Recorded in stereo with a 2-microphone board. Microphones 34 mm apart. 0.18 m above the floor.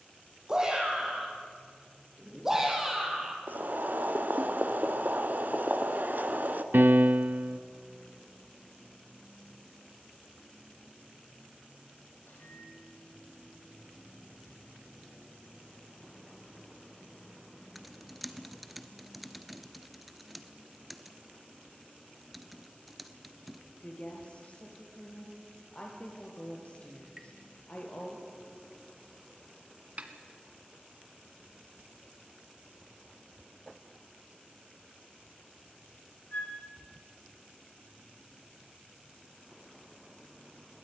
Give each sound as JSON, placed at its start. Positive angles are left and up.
{"t": 0.5, "sound": "a shout", "side_deg": -20, "distance_m": 6.5}
{"t": 3.5, "sound": "boiling", "side_deg": -55, "distance_m": 1.0}
{"t": 6.7, "sound": "a piano", "side_deg": -70, "distance_m": 0.7}
{"t": 12.2, "sound": "a microwave", "side_deg": 70, "distance_m": 7.0}
{"t": 17.8, "sound": "typing on a keyboard", "side_deg": 0, "distance_m": 1.0}
{"t": 23.8, "sound": "a woman speaking", "side_deg": 35, "distance_m": 4.5}
{"t": 27.2, "sound": "tapping", "side_deg": -15, "distance_m": 2.0}
{"t": 30.0, "sound": "a snare drum", "side_deg": -40, "distance_m": 1.8}
{"t": 36.3, "sound": "a flute", "side_deg": 45, "distance_m": 3.5}